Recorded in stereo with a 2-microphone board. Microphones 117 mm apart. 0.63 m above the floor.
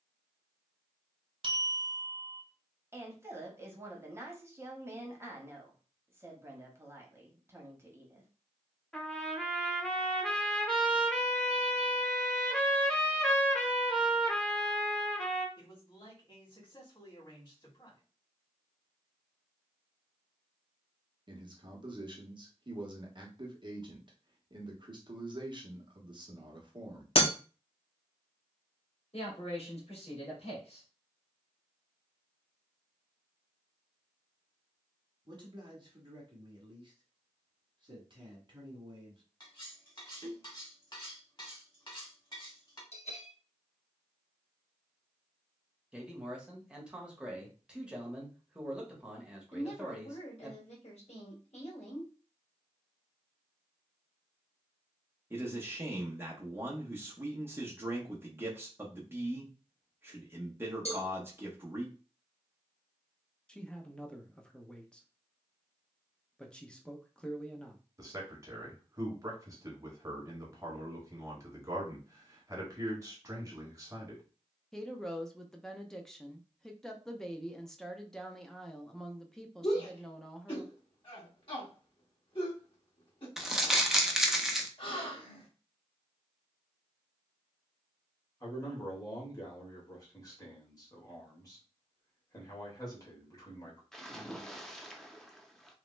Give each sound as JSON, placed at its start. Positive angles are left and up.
{"t": 1.4, "sound": "a bell", "side_deg": -45, "distance_m": 0.7}
{"t": 2.9, "sound": "a woman speaking", "side_deg": -20, "distance_m": 1.0}
{"t": 8.9, "sound": "a trumpet", "side_deg": 5, "distance_m": 0.7}
{"t": 15.6, "sound": "a man speaking", "side_deg": 35, "distance_m": 1.8}
{"t": 21.3, "sound": "a man speaking", "side_deg": -40, "distance_m": 0.9}
{"t": 27.1, "sound": "breaking glass", "side_deg": 55, "distance_m": 0.6}
{"t": 29.1, "sound": "a man speaking", "side_deg": 60, "distance_m": 1.8}
{"t": 35.2, "sound": "a man speaking", "side_deg": -40, "distance_m": 1.5}
{"t": 39.4, "sound": "cutlery clinking", "side_deg": 40, "distance_m": 1.6}
{"t": 42.9, "sound": "a bell", "side_deg": 65, "distance_m": 0.6}
{"t": 45.9, "sound": "a man speaking", "side_deg": -10, "distance_m": 1.0}
{"t": 49.5, "sound": "a woman speaking", "side_deg": 65, "distance_m": 1.6}
{"t": 55.3, "sound": "a man speaking", "side_deg": -20, "distance_m": 0.7}
{"t": 60.9, "sound": "a cowbell", "side_deg": 60, "distance_m": 1.9}
{"t": 63.5, "sound": "a man speaking", "side_deg": 10, "distance_m": 0.6}
{"t": 68.0, "sound": "a man speaking", "side_deg": -25, "distance_m": 1.5}
{"t": 74.7, "sound": "a woman speaking", "side_deg": 5, "distance_m": 0.5}
{"t": 79.6, "sound": "a shout", "side_deg": 50, "distance_m": 1.5}
{"t": 83.4, "sound": "crumpling", "side_deg": -5, "distance_m": 0.6}
{"t": 84.8, "sound": "a gasp", "side_deg": 50, "distance_m": 1.2}
{"t": 88.4, "sound": "a man speaking", "side_deg": 30, "distance_m": 1.6}
{"t": 93.9, "sound": "a splash", "side_deg": 5, "distance_m": 0.5}